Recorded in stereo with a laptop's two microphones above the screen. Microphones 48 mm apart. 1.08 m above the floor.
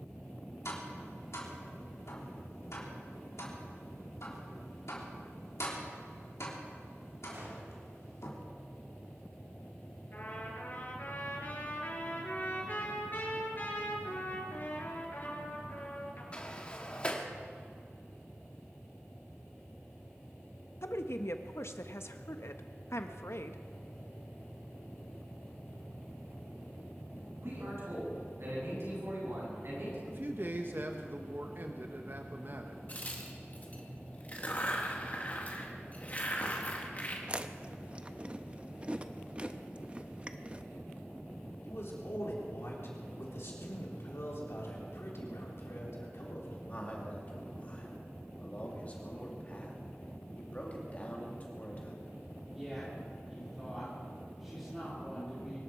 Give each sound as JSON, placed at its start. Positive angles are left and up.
{"t": 0.7, "sound": "tapping", "side_deg": 75, "distance_m": 3.5}
{"t": 7.3, "sound": "a gunshot", "side_deg": -70, "distance_m": 7.5}
{"t": 10.1, "sound": "a trumpet", "side_deg": 45, "distance_m": 4.5}
{"t": 16.3, "sound": "a sliding door", "side_deg": 25, "distance_m": 2.0}
{"t": 20.8, "sound": "a woman speaking", "side_deg": 70, "distance_m": 0.9}
{"t": 27.4, "sound": "a man speaking", "side_deg": -65, "distance_m": 8.0}
{"t": 30.1, "sound": "a man speaking", "side_deg": -50, "distance_m": 1.2}
{"t": 32.9, "sound": "a crack", "side_deg": 35, "distance_m": 1.7}
{"t": 37.3, "sound": "chewing", "side_deg": -25, "distance_m": 0.5}
{"t": 41.6, "sound": "a man speaking", "side_deg": 65, "distance_m": 3.5}
{"t": 46.7, "sound": "a man speaking", "side_deg": 30, "distance_m": 2.5}
{"t": 52.5, "sound": "a woman speaking", "side_deg": -10, "distance_m": 3.5}